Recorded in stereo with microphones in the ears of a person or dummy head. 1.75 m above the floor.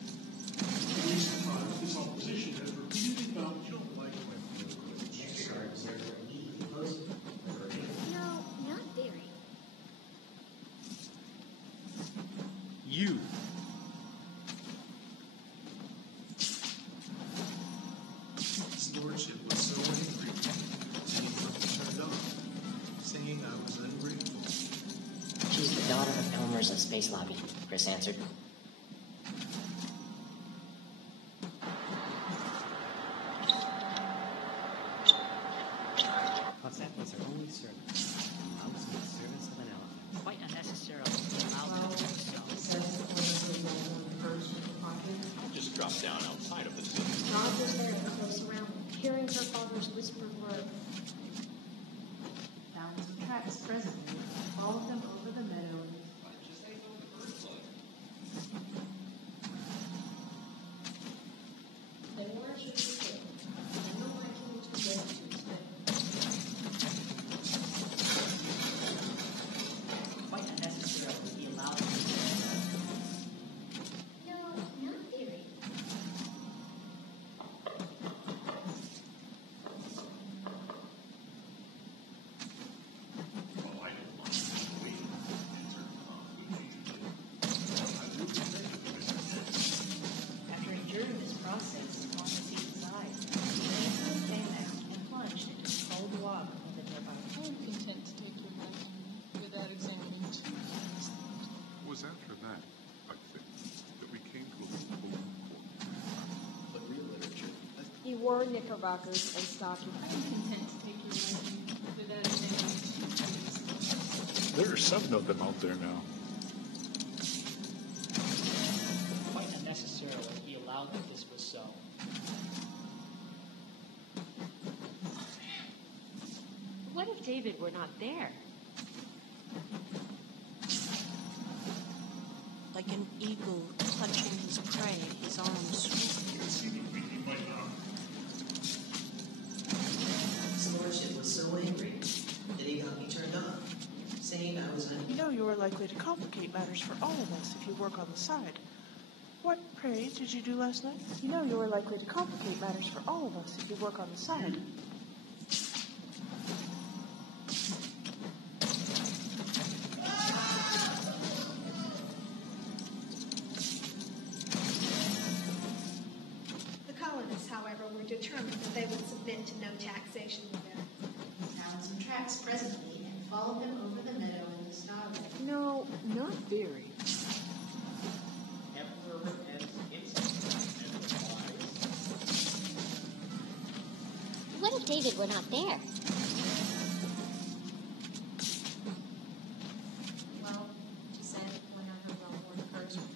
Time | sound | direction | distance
0.9 | a man speaking | 5° right (ahead or behind) | 3.5 m
3.6 | a man speaking | 75° right (ahead or behind) | 3 m
5.1 | a man speaking | 85° right | 9.5 m
8.1 | a woman speaking | 60° left (ahead or behind) | 1.1 m
12.8 | a man speaking | 60° left (ahead or behind) | 0.5 m
18.7 | a man speaking | 75° right (ahead or behind) | 1.6 m
25.5 | a man speaking | 20° left (ahead or behind) | 1.8 m
31.6 | a doorbell | 30° right (ahead or behind) | 0.7 m
36.6 | a man speaking | 55° left (ahead or behind) | 0.7 m
40.2 | a man speaking | 60° left (ahead or behind) | 0.6 m
41.6 | a woman speaking | 75° right (ahead or behind) | 2.5 m
45.4 | a man speaking | 35° left (ahead or behind) | 1.5 m
47.3 | a woman speaking | 45° left (ahead or behind) | 2.5 m
52.6 | a woman speaking | 70° right (ahead or behind) | 1.3 m
56.2 | a man speaking | 40° right (ahead or behind) | 5 m
62.1 | a woman speaking | 25° right (ahead or behind) | 5 m
68.0 | a drawer | 60° right (ahead or behind) | 3 m
70.3 | a man speaking | 60° right (ahead or behind) | 3.5 m
74.2 | a woman speaking | 45° left (ahead or behind) | 5 m
77.4 | knocking | 80° right | 3.5 m
83.6 | a man speaking | 20° right (ahead or behind) | 4.5 m
90.5 | a woman speaking | 40° right (ahead or behind) | 2 m
97.4 | a woman speaking | 20° right (ahead or behind) | 1.5 m
101.8 | a man speaking | 55° right (ahead or behind) | 0.7 m
106.7 | a man speaking | 60° left (ahead or behind) | 1.9 m
108.0 | a woman speaking | 30° left (ahead or behind) | 0.9 m
110.0 | a woman speaking | 55° right (ahead or behind) | 2.5 m
114.5 | a man speaking | 55° left (ahead or behind) | 0.6 m
119.3 | a man speaking | 35° right (ahead or behind) | 1.8 m
125.2 | a cat meowing | 10° left (ahead or behind) | 2 m
126.9 | a woman speaking | 40° right (ahead or behind) | 0.7 m
132.7 | a woman speaking | 80° right | 0.5 m
136.2 | a man speaking | 55° right (ahead or behind) | 4 m
140.5 | a man speaking | 80° right | 6 m
145.1 | a woman speaking | 60° left (ahead or behind) | 0.5 m
151.2 | a woman speaking | 20° right (ahead or behind) | 0.8 m
154.2 | a man speaking | 20° right (ahead or behind) | 5.5 m
160.0 | crying | 60° right (ahead or behind) | 5 m
166.9 | a woman speaking | centre (ahead or behind) | 3 m
171.4 | a woman speaking | 65° right (ahead or behind) | 5.5 m
175.4 | a woman speaking | 15° right (ahead or behind) | 0.8 m
178.7 | a man speaking | 15° left (ahead or behind) | 3.5 m
184.5 | a woman speaking | 25° right (ahead or behind) | 0.5 m
190.4 | a woman speaking | 75° right (ahead or behind) | 3 m